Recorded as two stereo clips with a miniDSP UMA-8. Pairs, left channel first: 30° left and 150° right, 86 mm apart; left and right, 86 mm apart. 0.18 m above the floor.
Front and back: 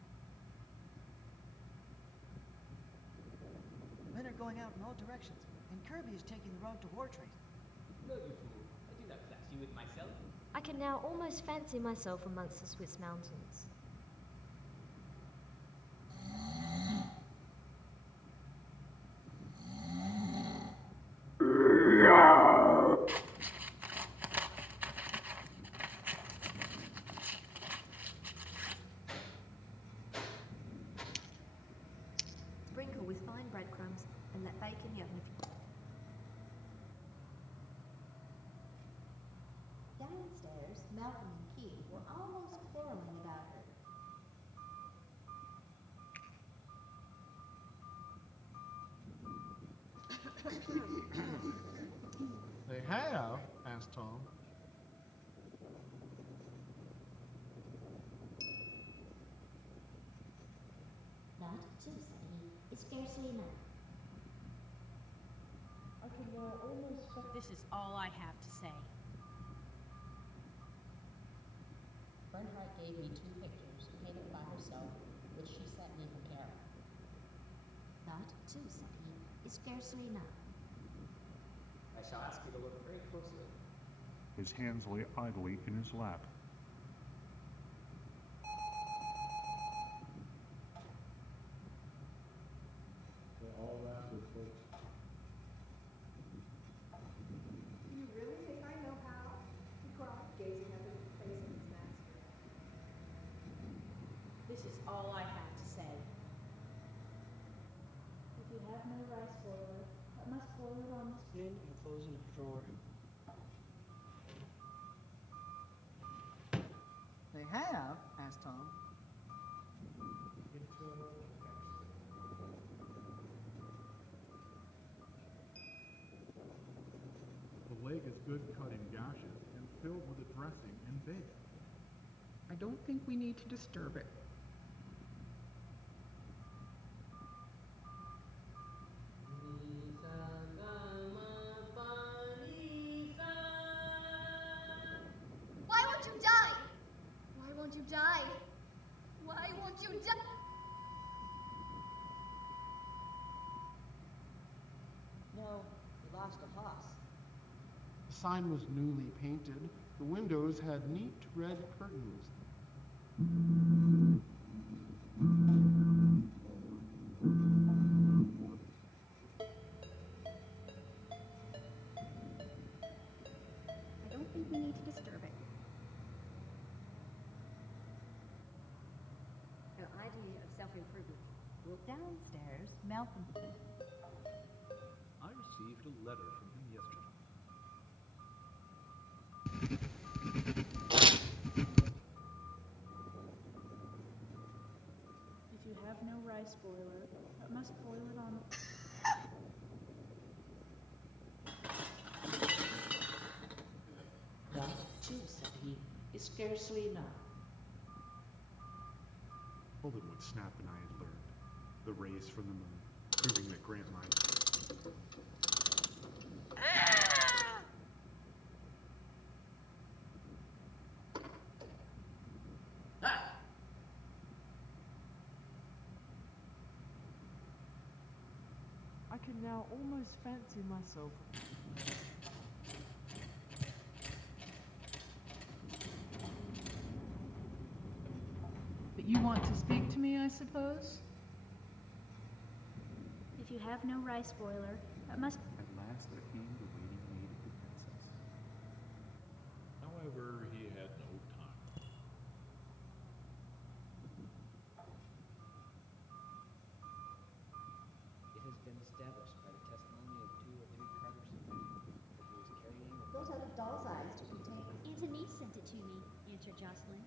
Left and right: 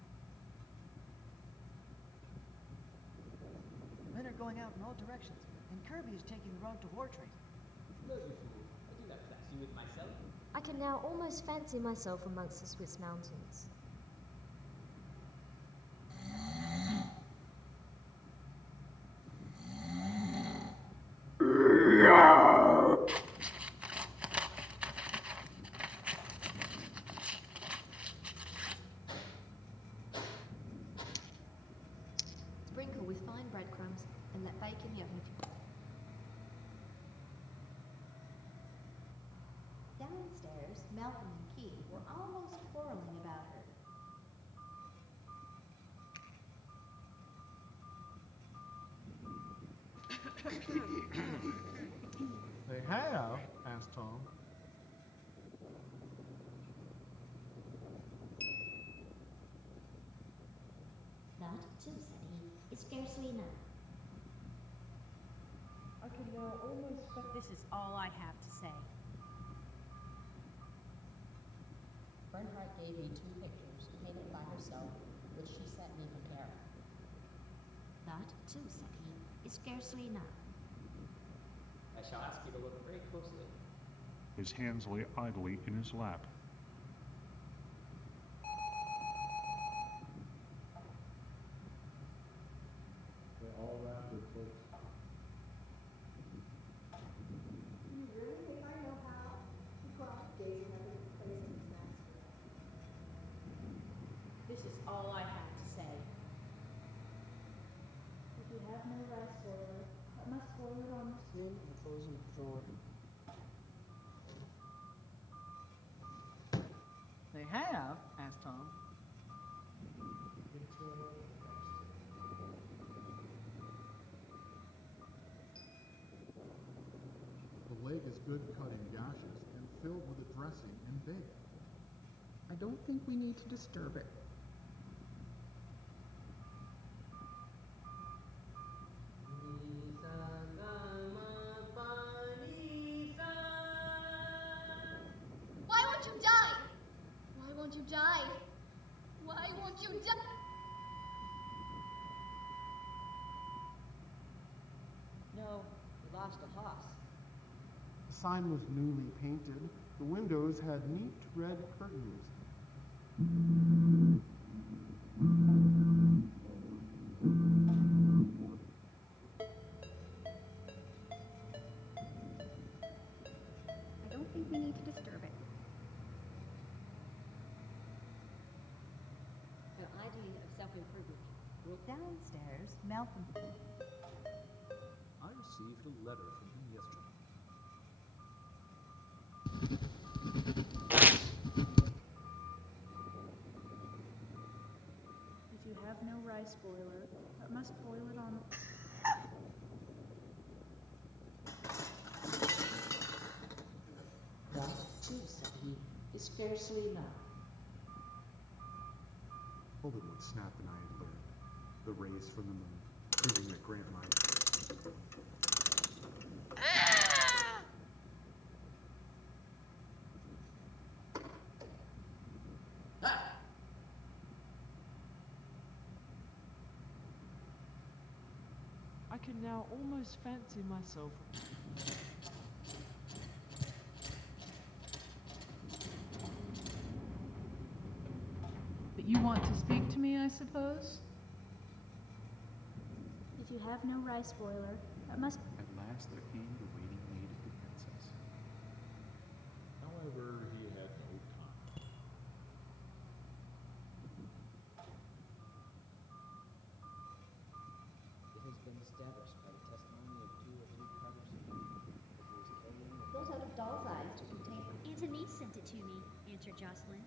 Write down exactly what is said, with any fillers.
Men are going out in all directions, and Kirby is taking the road to Wartrace. No, you fool. I do not fancy with myself. I can now almost fancy myself amongst the Swiss mountains. Sprinkle with fine breadcrumbs and let bake in the oven if you Downstairs, Malcolm and Key were almost quarreling about her. They have? Asked Tom. That, too, said he, is scarcely enough. I can now almost... This is all I have to say. Bernhardt gave me two pictures, painted by herself, which she sent me from Kara. That, too, said he, is scarcely enough. I shall ask you to look very closely. His hands lay idly in his lap. They're all rapid, folks. Do you really think I know how? He cried, gazing up at the face of his master. This is all I have to say. If you have no rice boiler, I must boil it on the stove and closes the drawer. They have? Asked Tom. It's uh, The leg is good cut in gashes and filled with a dressing and baked. I don't think we need to disturb it. Why won't you die? Why won't you die? Why won't you die? No, he lost a hoss. The sign was newly painted. The windows had neat red curtains. I don't think we need to disturb it. Her idea of self-improvement. Downstairs, Malcolm. I received a letter from him yesterday. If you have no rice boiler, I must boil it on the... That, too, said he, is scarcely enough. Holden would snap and I had learned. The rays from the moon, proving that Grant might... I can now almost fancy myself. But you want to speak to me, I suppose? If you have no rice boiler, I must... At last there came the waiting maid of the princess. However, he had no time. It has been established by the testimony of two or three carters and men that he was carrying a... Built out of doll's eyes to contain... Aunt Anise sent it to me, answered Jocelyn.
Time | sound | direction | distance
4.1 | a man speaking | 130° left | 1.5 m
8.0 | a man speaking | 120° left | 7.5 m
10.5 | a woman speaking | 75° right | 1.4 m
16.1 | snoring | 170° right | 3 m
21.4 | a scream | 10° left | 1.7 m
23.1 | scissors | 135° right | 0.9 m
29.1 | a whoosh | 115° left | 6 m
31.1 | scissors | 115° left | 1.5 m
32.7 | a woman speaking | 80° left | 2.5 m
35.4 | a pop | 20° left | 1.3 m
40.0 | a woman speaking | 175° right | 6.5 m
46.1 | a finger snap | 100° left | 3 m
50.0 | throat clearing | 175° left | 1.4 m
52.7 | a man speaking | 95° left | 1.4 m
58.4 | a clink | 25° left | 1.0 m
61.4 | a woman speaking | 170° right | 5.5 m
66.0 | a woman speaking | 35° left | 4.5 m
67.3 | a woman speaking | 100° left | 1.2 m
72.3 | a woman speaking | 140° right | 5.5 m
78.0 | a woman speaking | 165° right | 2.5 m
81.9 | a man speaking | 85° left | 9 m
84.4 | a man speaking | 20° left | 1.1 m
88.4 | an alarm | 160° left | 6 m
93.4 | a man speaking | 135° right | 8.5 m
97.9 | a woman speaking | 120° left | 9.5 m
104.5 | a woman speaking | 155° left | 7 m
108.4 | a woman speaking | 155° left | 5 m
111.3 | a drawer | 130° left | 1.2 m
117.3 | a man speaking | 30° left | 1.5 m
120.4 | a man speaking | 100° left | 9 m
125.5 | a clink | 105° left | 5.5 m
127.7 | a man speaking | 90° left | 1.7 m
132.5 | a woman speaking | 110° left | 1.9 m
139.2 | singing | 145° right | 7.5 m
145.7 | a shout | 115° right | 2 m
150.2 | a flute | 165° left | 0.8 m
155.3 | a man speaking | 70° left | 5 m
158.1 | a man speaking | 125° left | 1.6 m
163.2 | a phone buzzing | 90° right | 0.8 m
169.4 | a ringtone | 155° right | 2.5 m
174.0 | a woman speaking | 160° left | 2.0 m
179.8 | a woman speaking | 85° left | 3.5 m
181.9 | a woman speaking | 75° left | 1.3 m
183.3 | a ringtone | 40° left | 5 m
185.2 | a man speaking | 95° left | 1.6 m
189.5 | writing | 115° left | 0.8 m
190.9 | tearing paper | 160° right | 0.7 m
195.5 | a woman speaking | 140° right | 2.5 m
198.5 | breathing | 55° right | 0.7 m
201.5 | dishes clattering | 140° left | 1.8 m
204.5 | a woman speaking | 130° left | 6 m
209.8 | a man speaking | 125° left | 2.5 m
213.1 | ticking | 35° left | 0.6 m
216.6 | a scream | 15° left | 1.1 m
221.1 | a pop | 140° right | 4 m
223.0 | a shout | 100° left | 3 m
229.1 | a woman speaking | 15° left | 1.1 m
231.3 | a squeak | 110° left | 4 m
235.8 | a sliding door | 30° right | 0.6 m
239.0 | a woman speaking | 130° right | 1.0 m
243.4 | a woman speaking | 110° left | 2.0 m
245.6 | a man speaking | 20° left | 1.7 m
249.8 | a man speaking | 120° left | 3.5 m
251.7 | a bicycle bell | 170° left | 5.5 m
258.3 | a man speaking | 110° left | 4 m
263.1 | a woman speaking | 80° left | 7.5 m
264.8 | a woman speaking | 175° right | 3 m